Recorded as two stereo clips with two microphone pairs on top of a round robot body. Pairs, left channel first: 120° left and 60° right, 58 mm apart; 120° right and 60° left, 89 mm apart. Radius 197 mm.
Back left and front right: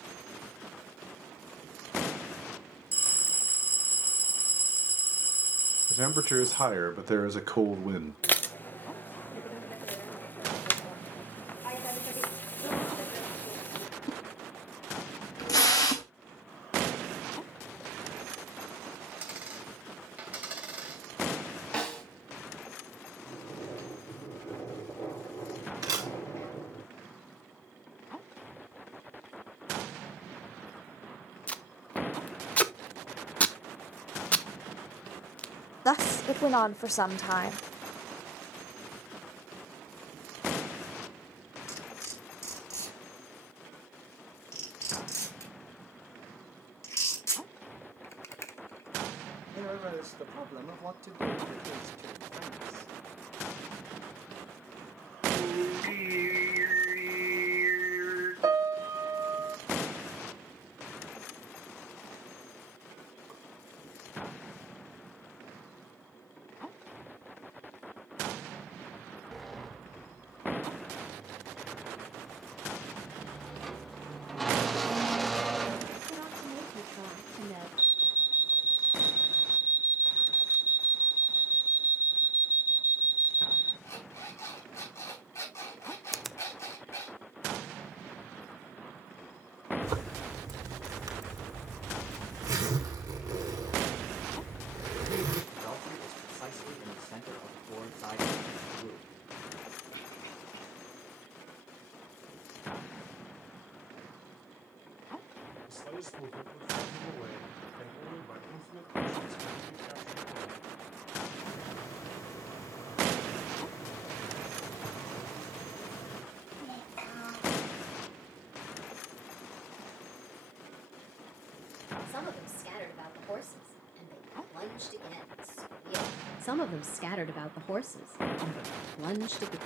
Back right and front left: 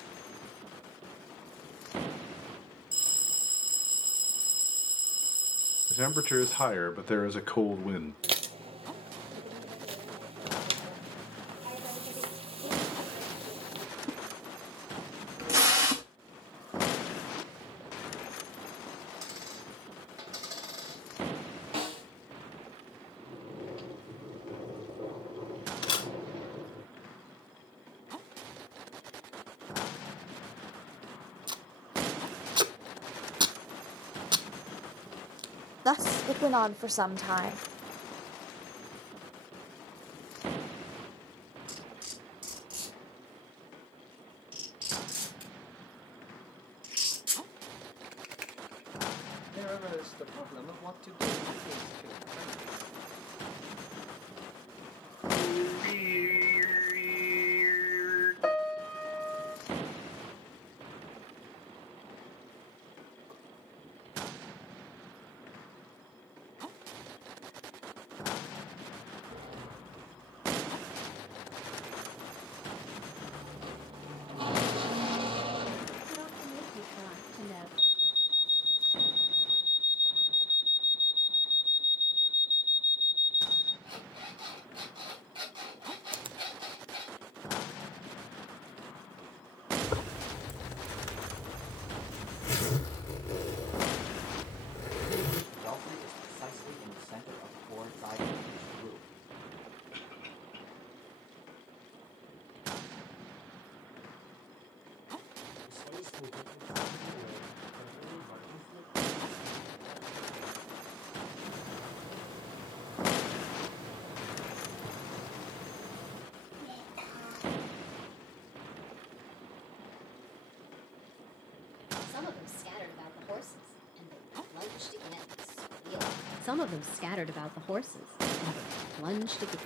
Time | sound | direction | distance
2.9 | a bell | 75° left | 1.0 m
5.9 | a man speaking | 45° right | 1.1 m
8.2 | dishes clattering | 65° left | 0.6 m
14.1 | a splash | 110° left | 0.6 m
19.1 | a dropped coin | 5° left | 3 m
21.7 | a snare drum | 50° left | 1.8 m
23.2 | snoring | 85° left | 7 m
25.8 | a camera shutter | 80° right | 0.8 m
31.5 | tape being pulled | 65° left | 1.1 m
35.9 | a woman speaking | 105° left | 0.6 m
41.7 | cutlery clinking | 85° left | 7.5 m
48.0 | a rattle | 140° left | 1.3 m
49.5 | a man speaking | 20° right | 1.8 m
55.3 | singing | 95° right | 1.1 m
58.4 | a piano | 35° right | 1.5 m
63.3 | a pop | 35° left | 3.5 m
69.3 | a sliding door | 35° left | 0.9 m
76.1 | a woman speaking | 20° right | 1.4 m
77.8 | an alarm | 135° left | 0.7 m
83.8 | an alarm clock | 85° left | 6 m
86.1 | a finger snap | 35° left | 0.7 m
89.8 | a zipper | 65° right | 2.5 m
95.5 | a man speaking | 55° left | 4.5 m
99.9 | a cough | 115° left | 6 m
105.7 | a man speaking | 40° left | 3.5 m
111.4 | a hiss | 95° left | 3 m
116.3 | a child speaking | 70° left | 5.5 m
122.1 | a woman speaking | 70° left | 6 m
126.4 | a woman speaking | 135° left | 0.9 m